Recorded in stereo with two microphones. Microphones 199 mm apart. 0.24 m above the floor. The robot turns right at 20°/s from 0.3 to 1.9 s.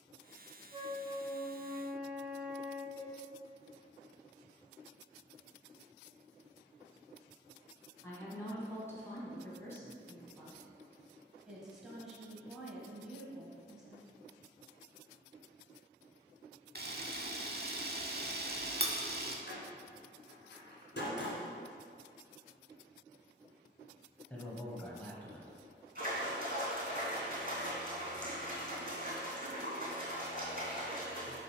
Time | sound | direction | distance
0.7 | a flute | 30° right (ahead or behind) | 0.7 m
3.0 | a cowbell | 10° right (ahead or behind) | 1.1 m
8.0 | a woman speaking | 15° left (ahead or behind) | 2 m
11.5 | a woman speaking | 5° right (ahead or behind) | 1.0 m
16.8 | a camera shutter | 55° right (ahead or behind) | 0.7 m
19.5 | a door slam | 60° left (ahead or behind) | 1.8 m
24.3 | a man speaking | 5° left (ahead or behind) | 1.1 m
25.9 | a splash | 45° right (ahead or behind) | 2.5 m